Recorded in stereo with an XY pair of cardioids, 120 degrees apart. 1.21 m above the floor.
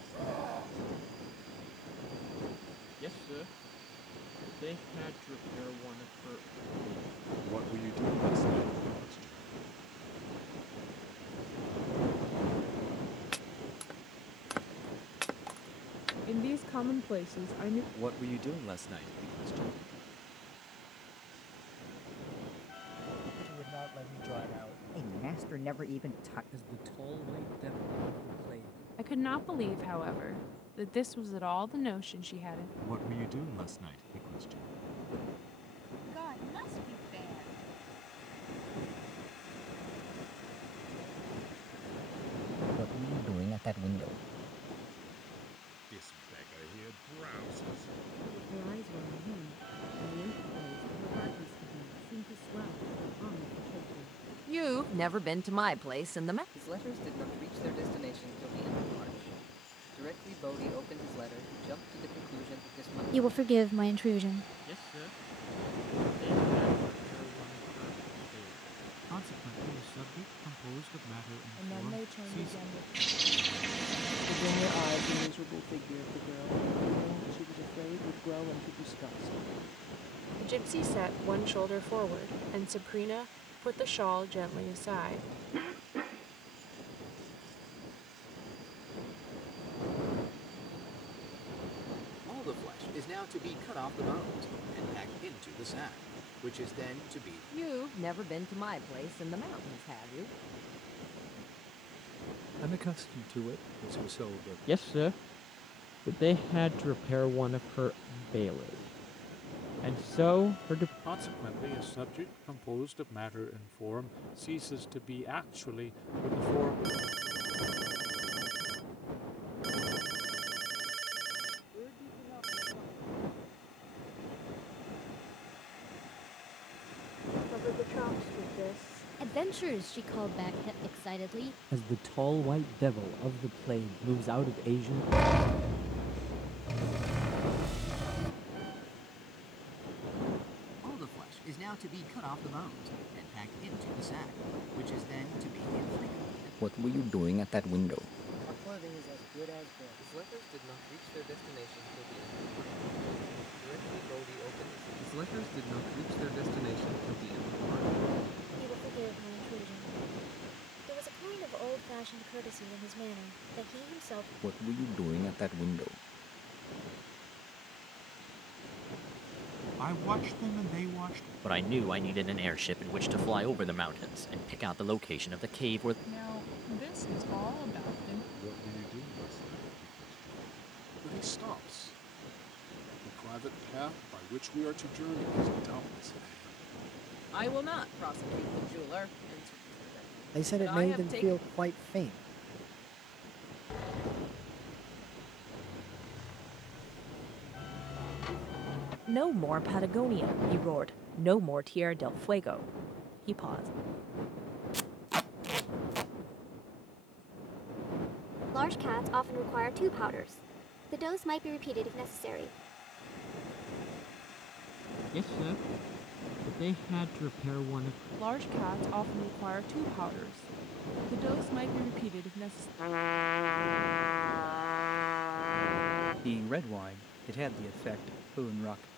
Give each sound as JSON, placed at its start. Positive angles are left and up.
{"t": 0.1, "sound": "a scream", "azimuth_deg": -60}
{"t": 3.0, "sound": "a man speaking", "azimuth_deg": 10}
{"t": 7.4, "sound": "a man speaking", "azimuth_deg": -50}
{"t": 13.3, "sound": "chopping", "azimuth_deg": 0}
{"t": 16.3, "sound": "a woman speaking", "azimuth_deg": 45}
{"t": 17.9, "sound": "a man speaking", "azimuth_deg": -15}
{"t": 23.4, "sound": "a man speaking", "azimuth_deg": 5}
{"t": 24.9, "sound": "a man speaking", "azimuth_deg": 35}
{"t": 26.5, "sound": "a man speaking", "azimuth_deg": -50}
{"t": 29.0, "sound": "a woman speaking", "azimuth_deg": 35}
{"t": 32.8, "sound": "a man speaking", "azimuth_deg": -25}
{"t": 36.1, "sound": "a woman speaking", "azimuth_deg": -50}
{"t": 42.8, "sound": "a man speaking", "azimuth_deg": -30}
{"t": 45.9, "sound": "a man speaking", "azimuth_deg": -15}
{"t": 48.5, "sound": "a woman speaking", "azimuth_deg": 0}
{"t": 54.5, "sound": "a woman speaking", "azimuth_deg": -20}
{"t": 56.5, "sound": "a man speaking", "azimuth_deg": 0}
{"t": 63.1, "sound": "a woman speaking", "azimuth_deg": -30}
{"t": 64.7, "sound": "a man speaking", "azimuth_deg": 25}
{"t": 69.1, "sound": "a man speaking", "azimuth_deg": -25}
{"t": 71.6, "sound": "a woman speaking", "azimuth_deg": -5}
{"t": 72.9, "sound": "a bird", "azimuth_deg": -20}
{"t": 74.3, "sound": "a woman speaking", "azimuth_deg": 65}
{"t": 80.4, "sound": "a woman speaking", "azimuth_deg": -65}
{"t": 85.5, "sound": "a cough", "azimuth_deg": -60}
{"t": 92.3, "sound": "a man speaking", "azimuth_deg": -15}
{"t": 97.5, "sound": "a woman speaking", "azimuth_deg": 25}
{"t": 102.6, "sound": "a man speaking", "azimuth_deg": -40}
{"t": 104.7, "sound": "a man speaking", "azimuth_deg": 30}
{"t": 111.0, "sound": "a man speaking", "azimuth_deg": 25}
{"t": 116.8, "sound": "a ringtone", "azimuth_deg": -30}
{"t": 121.7, "sound": "a woman speaking", "azimuth_deg": 60}
{"t": 127.5, "sound": "a woman speaking", "azimuth_deg": 60}
{"t": 129.2, "sound": "a woman speaking", "azimuth_deg": 5}
{"t": 131.7, "sound": "a man speaking", "azimuth_deg": -30}
{"t": 135.1, "sound": "a sliding door", "azimuth_deg": -5}
{"t": 140.8, "sound": "a man speaking", "azimuth_deg": -10}
{"t": 146.6, "sound": "a man speaking", "azimuth_deg": 20}
{"t": 148.5, "sound": "a man speaking", "azimuth_deg": -35}
{"t": 150.0, "sound": "a man speaking", "azimuth_deg": -30}
{"t": 155.0, "sound": "a man speaking", "azimuth_deg": -45}
{"t": 158.6, "sound": "a woman speaking", "azimuth_deg": -70}
{"t": 164.4, "sound": "a man speaking", "azimuth_deg": 45}
{"t": 169.8, "sound": "a man speaking", "azimuth_deg": -45}
{"t": 171.4, "sound": "a man speaking", "azimuth_deg": -20}
{"t": 176.1, "sound": "a woman speaking", "azimuth_deg": 45}
{"t": 178.3, "sound": "a man speaking", "azimuth_deg": 10}
{"t": 181.0, "sound": "a man speaking", "azimuth_deg": -60}
{"t": 187.3, "sound": "a woman speaking", "azimuth_deg": 55}
{"t": 190.3, "sound": "a man speaking", "azimuth_deg": -40}
{"t": 193.7, "sound": "a sliding door", "azimuth_deg": 45}
{"t": 199.1, "sound": "a woman speaking", "azimuth_deg": -45}
{"t": 204.7, "sound": "tape being pulled", "azimuth_deg": -10}
{"t": 208.5, "sound": "a woman speaking", "azimuth_deg": -25}
{"t": 215.1, "sound": "a man speaking", "azimuth_deg": 35}
{"t": 218.2, "sound": "a woman speaking", "azimuth_deg": -50}
{"t": 222.8, "sound": "a trumpet", "azimuth_deg": 60}
{"t": 226.2, "sound": "a man speaking", "azimuth_deg": -5}